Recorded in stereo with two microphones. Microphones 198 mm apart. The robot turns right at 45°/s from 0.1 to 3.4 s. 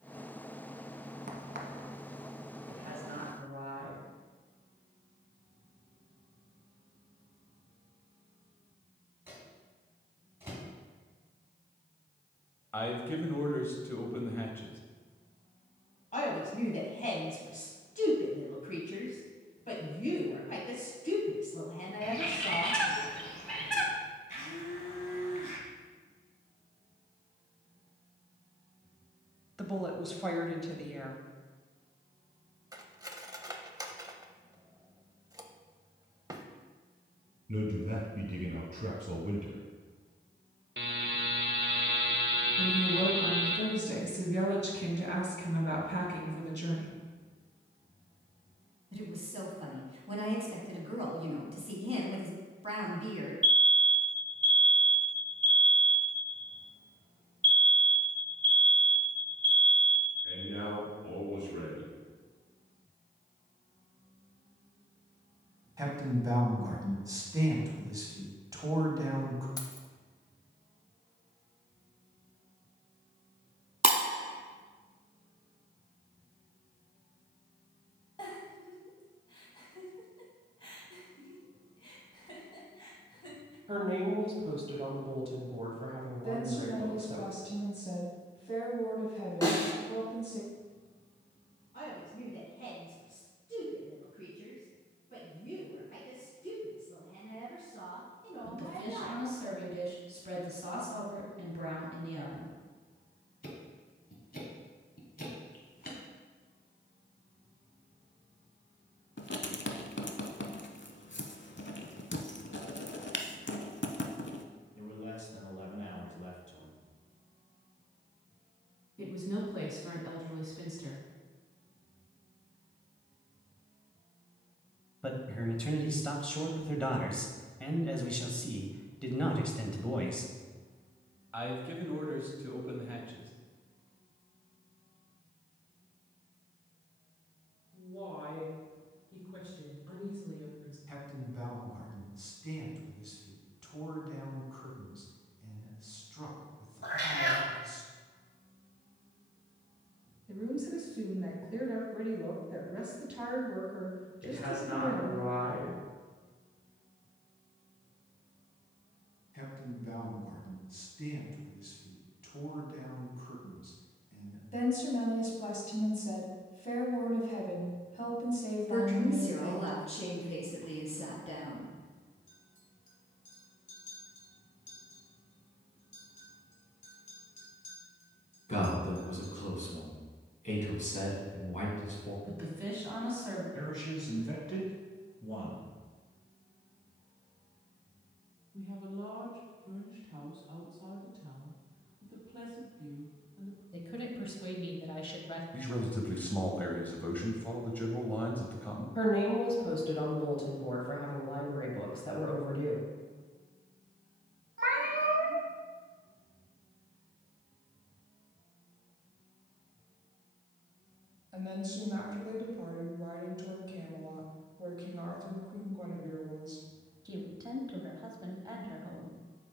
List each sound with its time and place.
1.3 s a crack: 55° right (ahead or behind), 0.9 m; by 1.9 s 70° right (ahead or behind), 0.9 m
2.7 s a woman speaking: 100° right, 1.3 m; by 4.1 s 70° right, 1.3 m
9.3 s a microwave: 10° right (ahead or behind), 1.7 m
12.7 s a man speaking: 10° left (ahead or behind), 0.9 m
16.1 s a woman speaking: 40° left (ahead or behind), 1.8 m
22.0 s a bird: 5° left (ahead or behind), 1.3 m
24.3 s a blender: 40° left (ahead or behind), 2.5 m
29.6 s a woman speaking: centre (ahead or behind), 0.9 m
32.7 s cutlery clinking: 20° right (ahead or behind), 0.5 m
37.5 s a man speaking: 40° right (ahead or behind), 2.5 m
40.8 s a buzzer: 75° right (ahead or behind), 0.9 m
42.6 s a woman speaking: 60° left (ahead or behind), 1.9 m
48.9 s a woman speaking: 30° right (ahead or behind), 1.6 m
53.4 s a fire alarm: 5° left (ahead or behind), 1.9 m
60.2 s a man speaking: 65° left (ahead or behind), 2.5 m
65.8 s a man speaking: 20° right (ahead or behind), 1.5 m
69.6 s keys jangling: 20° left (ahead or behind), 0.7 m
73.8 s breaking glass: 35° right (ahead or behind), 0.8 m
78.2 s a giggle: 25° left (ahead or behind), 1.4 m
83.7 s a woman speaking: 30° right (ahead or behind), 1.5 m
86.2 s a woman speaking: 30° left (ahead or behind), 1.5 m
89.4 s a snare drum: 15° left (ahead or behind), 2 m
91.7 s a woman speaking: 45° left (ahead or behind), 2.5 m
98.4 s a woman speaking: 35° right (ahead or behind), 2.5 m
103.4 s ticking: 50° left (ahead or behind), 1.4 m
109.2 s writing: 65° left (ahead or behind), 0.6 m
114.8 s a man speaking: 40° left (ahead or behind), 1.9 m
119.0 s a woman speaking: 15° right (ahead or behind), 2 m
125.0 s a man speaking: 5° left (ahead or behind), 1.0 m
131.3 s a man speaking: 10° right (ahead or behind), 1.3 m
137.7 s a woman speaking: 20° left (ahead or behind), 2.5 m
140.9 s a man speaking: centre (ahead or behind), 2.5 m
146.8 s a cat meowing: 60° left (ahead or behind), 1.3 m
150.3 s a woman speaking: 5° right (ahead or behind), 2 m
154.2 s a woman speaking: 55° left (ahead or behind), 3 m
159.3 s a man speaking: 55° left (ahead or behind), 1.8 m
164.5 s a woman speaking: 40° left (ahead or behind), 1.6 m
168.7 s a woman speaking: 35° left (ahead or behind), 2.5 m
172.3 s a clink: 40° left (ahead or behind), 1.8 m
178.5 s a man speaking: 40° left (ahead or behind), 2 m
182.2 s a woman speaking: 10° right (ahead or behind), 2 m
183.5 s a man speaking: 20° left (ahead or behind), 2.0 m
188.5 s a woman speaking: 20° right (ahead or behind), 1.9 m
193.7 s a woman speaking: 30° left (ahead or behind), 1.1 m
195.5 s a man speaking: 10° left (ahead or behind), 1.0 m
198.9 s a woman speaking: 25° left (ahead or behind), 1.3 m
204.6 s a cat meowing: 65° right (ahead or behind), 0.9 m
211.3 s a woman speaking: 20° right (ahead or behind), 1.4 m
217.1 s a woman speaking: 20° right (ahead or behind), 1.1 m